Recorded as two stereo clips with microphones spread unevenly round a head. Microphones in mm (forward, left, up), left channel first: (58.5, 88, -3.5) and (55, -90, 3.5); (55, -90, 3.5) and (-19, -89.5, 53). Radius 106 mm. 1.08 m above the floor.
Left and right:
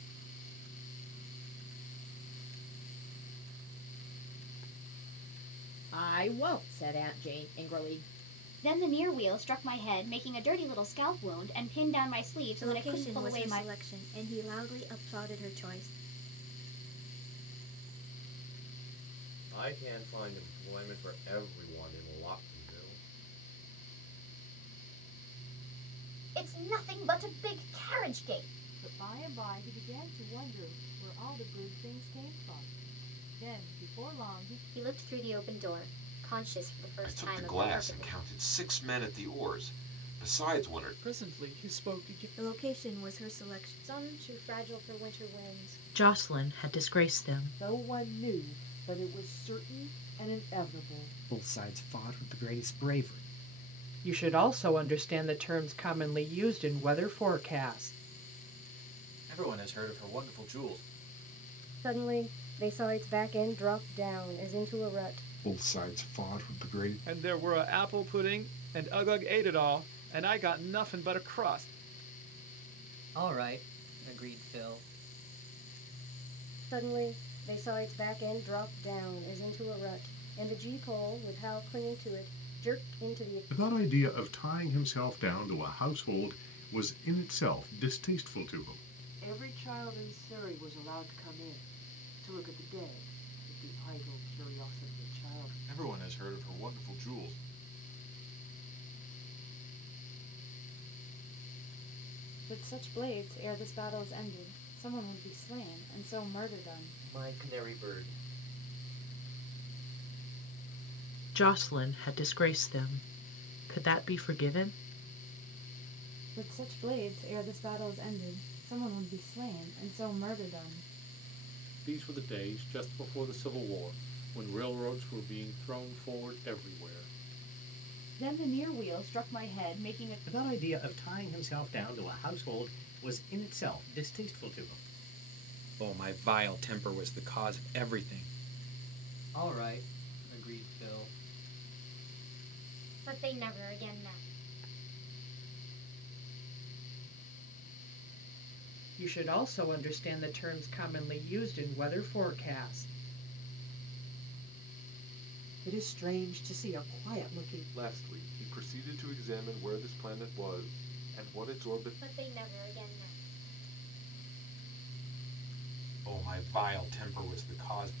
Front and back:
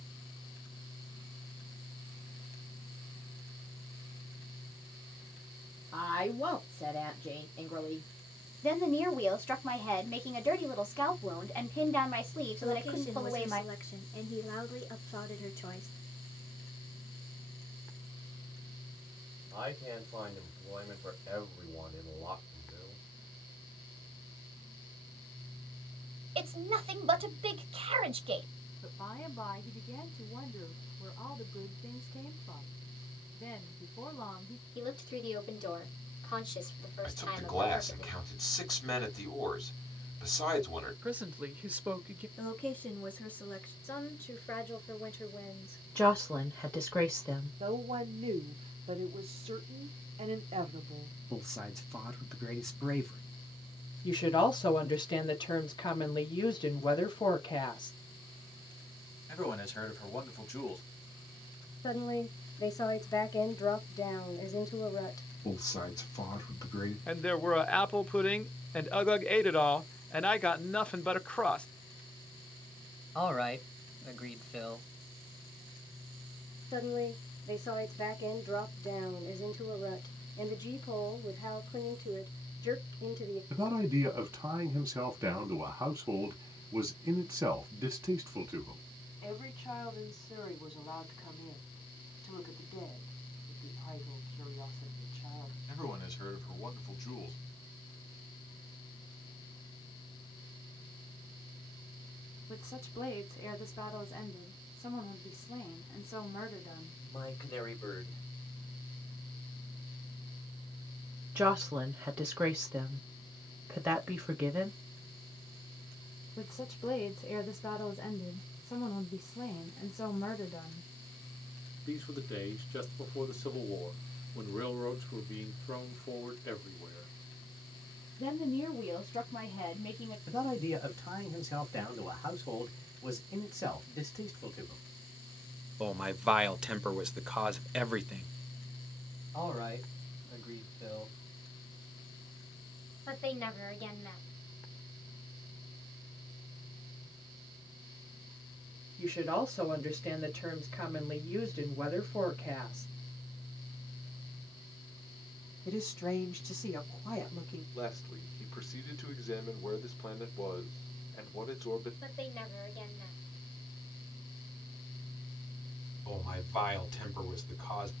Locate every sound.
5.9 s a woman speaking: 50° left, 0.6 m
8.6 s a woman speaking: 40° left, 1.3 m
12.6 s a woman speaking: 5° right, 1.4 m
19.5 s a man speaking: 55° left, 1.4 m
26.4 s a woman speaking: 165° right, 0.7 m
28.8 s a woman speaking: 40° right, 2.5 m
34.8 s a woman speaking: 10° right, 2 m
37.0 s a man speaking: 5° right, 3 m
41.0 s a woman speaking: 65° right, 0.8 m
42.4 s a woman speaking: 5° left, 0.9 m
43.8 s a woman speaking: 45° right, 2.5 m
46.0 s a woman speaking: 75° left, 0.8 m
47.6 s a woman speaking: 150° left, 0.5 m
51.3 s a man speaking: 55° left, 0.6 m
54.0 s a woman speaking: 5° right, 1.1 m
59.3 s a man speaking: 30° right, 2.5 m
61.8 s a woman speaking: 10° right, 0.9 m
65.4 s a man speaking: 40° left, 1.0 m
67.1 s a man speaking: 55° right, 0.6 m
73.2 s a man speaking: 60° right, 0.9 m
76.7 s a woman speaking: 20° left, 1.6 m
83.5 s a man speaking: 95° left, 0.8 m
89.2 s a woman speaking: straight ahead, 3 m
95.7 s a man speaking: 5° left, 2.5 m
102.5 s a woman speaking: 30° left, 1.5 m
107.0 s a man speaking: 25° right, 2.5 m
111.3 s a woman speaking: 90° left, 0.6 m
116.4 s a woman speaking: 30° right, 1.2 m
121.9 s a man speaking: 5° left, 1.7 m
128.2 s a woman speaking: 35° left, 1.1 m
130.3 s a man speaking: 45° left, 1.2 m
135.8 s a man speaking: 70° right, 0.7 m
139.3 s a man speaking: 55° left, 1.5 m
143.1 s a woman speaking: 35° right, 2.5 m
149.0 s a woman speaking: 60° left, 1.3 m
155.7 s a woman speaking: 30° right, 2 m
157.7 s a man speaking: 15° right, 1.7 m
162.0 s a woman speaking: 20° right, 3 m
166.1 s a man speaking: 10° right, 3 m